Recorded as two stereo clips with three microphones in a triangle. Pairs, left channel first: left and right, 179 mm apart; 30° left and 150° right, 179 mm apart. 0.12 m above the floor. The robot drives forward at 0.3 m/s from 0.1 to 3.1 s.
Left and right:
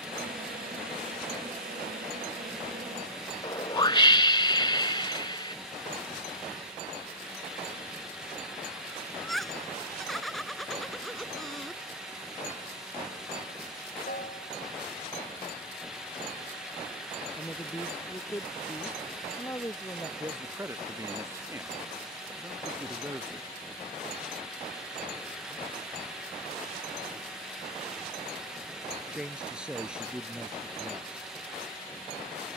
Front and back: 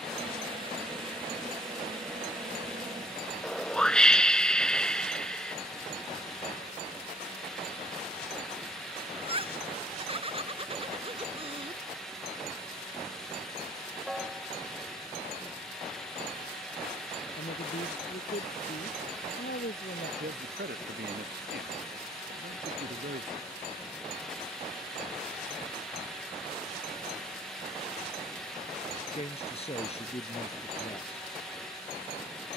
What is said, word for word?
Another beast with good speed, and others will not get the credit for being a scamp. That should be the version. Strange to say, she did make the connect.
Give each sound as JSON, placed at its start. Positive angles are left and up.
{"t": 3.4, "sound": "a whoosh", "azimuth_deg": 110}
{"t": 9.2, "sound": "laughter", "azimuth_deg": 180}
{"t": 14.1, "sound": "a piano", "azimuth_deg": 125}
{"t": 17.4, "sound": "a woman speaking", "azimuth_deg": 15}
{"t": 20.2, "sound": "a man speaking", "azimuth_deg": -165}
{"t": 29.1, "sound": "a man speaking", "azimuth_deg": -5}